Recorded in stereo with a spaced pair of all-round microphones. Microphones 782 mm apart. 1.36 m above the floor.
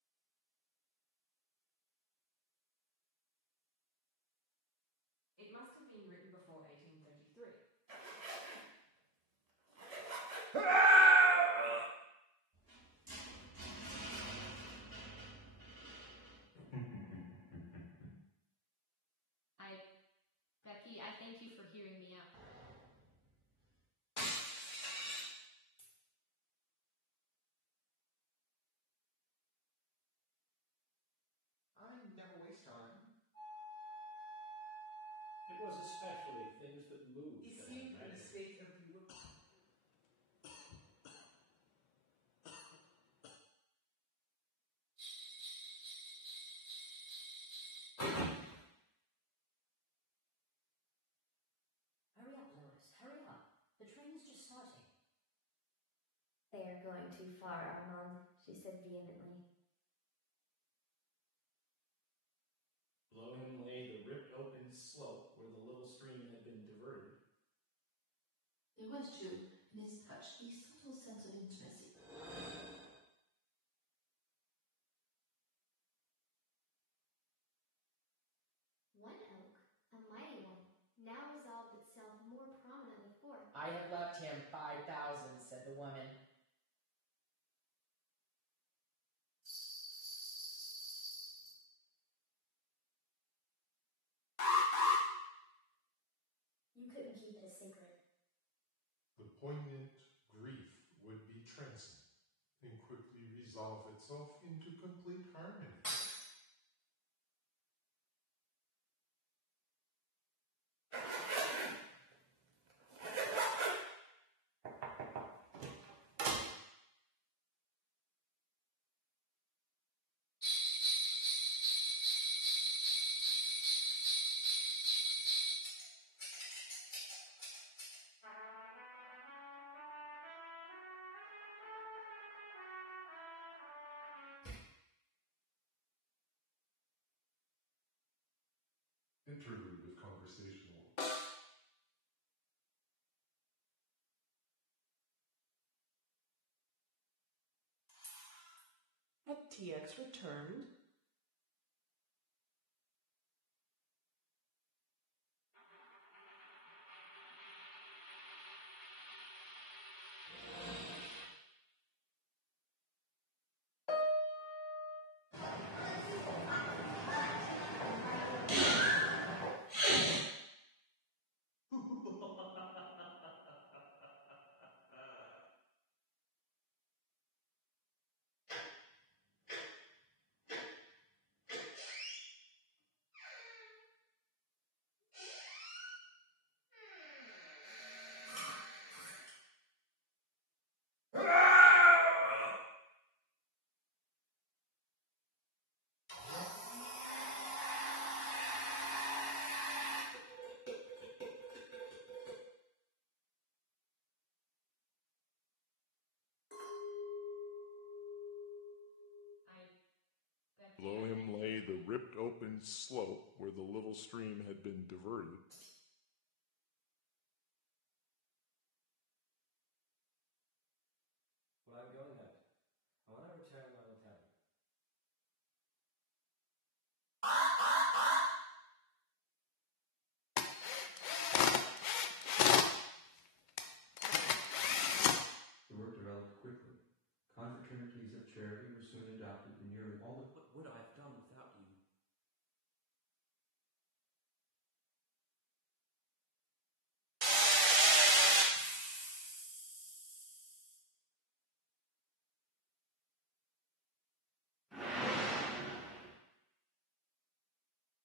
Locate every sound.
5.4 s a woman speaking: 30° left (ahead or behind), 1.8 m; by 7.6 s 10° right (ahead or behind), 0.7 m
7.9 s a zipper: 50° right (ahead or behind), 0.8 m
10.5 s a scream: 40° right (ahead or behind), 0.6 m
12.5 s a rattle: 15° right (ahead or behind), 1.8 m
16.6 s laughter: 75° left (ahead or behind), 1.0 m
19.6 s a woman speaking: 25° left (ahead or behind), 0.6 m
22.3 s a sliding door: 25° right (ahead or behind), 1.1 m
24.2 s breaking glass: 65° left (ahead or behind), 1.4 m
25.8 s a dropped coin: 5° left (ahead or behind), 1.0 m
31.8 s a man speaking: 5° left (ahead or behind), 1.1 m
33.3 s a flute: 5° left (ahead or behind), 0.6 m
35.5 s a man speaking: 35° left (ahead or behind), 1.0 m
37.4 s a woman speaking: 10° left (ahead or behind), 2 m
39.1 s a cough: 75° left (ahead or behind), 0.5 m
45.0 s a bell: 45° right (ahead or behind), 0.9 m
48.0 s a thud: 25° left (ahead or behind), 1.8 m
52.1 s a woman speaking: 15° left (ahead or behind), 1.6 m
56.5 s a woman speaking: 70° left (ahead or behind), 0.8 m
63.1 s a man speaking: 65° left (ahead or behind), 1.2 m
68.8 s a woman speaking: 20° left (ahead or behind), 2.0 m
72.0 s a whoosh: 5° right (ahead or behind), 0.5 m
78.9 s a woman speaking: 15° left (ahead or behind), 1.1 m
83.5 s a woman speaking: 40° right (ahead or behind), 0.7 m
89.5 s a bell: 35° right (ahead or behind), 1.0 m
94.4 s an alarm: 55° left (ahead or behind), 0.6 m
96.8 s a woman speaking: 5° left (ahead or behind), 1.3 m
99.2 s a man speaking: 65° left (ahead or behind), 1.1 m
105.8 s breaking glass: centre (ahead or behind), 1.7 m
110.9 s a zipper: 40° right (ahead or behind), 0.6 m
114.7 s knocking: 80° right, 0.7 m
120.4 s a bell: 25° left (ahead or behind), 2 m
125.6 s scissors: 90° left, 1.2 m
128.2 s a trumpet: 40° left (ahead or behind), 1.0 m
134.4 s a door slam: 35° left (ahead or behind), 1.2 m
139.3 s a man speaking: 25° left (ahead or behind), 2 m
141.0 s a snare drum: 70° left (ahead or behind), 0.7 m
147.9 s a camera shutter: 25° left (ahead or behind), 1.4 m
149.3 s a woman speaking: 50° right (ahead or behind), 0.5 m
155.5 s a dropped coin: 40° left (ahead or behind), 1.7 m
160.3 s a whoosh: 30° left (ahead or behind), 1.7 m
163.9 s a piano: 45° left (ahead or behind), 0.5 m
165.3 s a bird: 5° left (ahead or behind), 2 m
168.5 s a squeak: 10° left (ahead or behind), 1.9 m
171.7 s laughter: 65° left (ahead or behind), 0.9 m
178.5 s ticking: 40° left (ahead or behind), 1.3 m
181.7 s a squeak: 40° left (ahead or behind), 1.7 m
188.3 s chewing: 35° left (ahead or behind), 1.9 m
191.1 s a scream: 40° left (ahead or behind), 1.6 m
196.1 s a blender: 45° left (ahead or behind), 1.3 m
200.1 s dishes clattering: 20° right (ahead or behind), 2 m
206.5 s a clink: 15° left (ahead or behind), 1.1 m
209.5 s a woman speaking: 20° left (ahead or behind), 1.5 m
210.8 s a man speaking: 90° left, 0.6 m
215.5 s keys jangling: 5° left (ahead or behind), 1.3 m
221.7 s a man speaking: 30° right (ahead or behind), 1.4 m
227.2 s an alarm: 15° right (ahead or behind), 0.9 m
230.4 s a drill: 80° left, 0.5 m
235.7 s a man speaking: 10° left (ahead or behind), 1.9 m
240.3 s a man speaking: 20° right (ahead or behind), 0.6 m
247.2 s hammering: 40° right (ahead or behind), 0.7 m
248.5 s a hiss: 10° right (ahead or behind), 0.6 m
254.7 s a whoosh: centre (ahead or behind), 0.5 m